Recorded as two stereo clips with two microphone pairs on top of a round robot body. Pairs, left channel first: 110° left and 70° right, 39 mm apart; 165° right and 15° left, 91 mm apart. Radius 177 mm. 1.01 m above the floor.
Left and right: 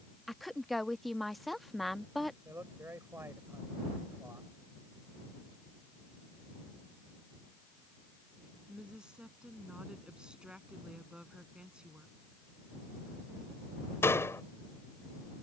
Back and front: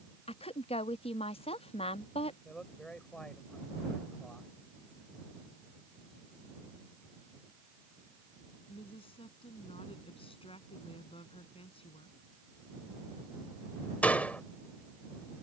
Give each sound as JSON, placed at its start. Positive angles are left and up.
{"t": 0.3, "sound": "a woman speaking", "azimuth_deg": -160}
{"t": 2.5, "sound": "a man speaking", "azimuth_deg": -85}
{"t": 8.7, "sound": "a woman speaking", "azimuth_deg": -140}
{"t": 14.0, "sound": "a door slam", "azimuth_deg": 120}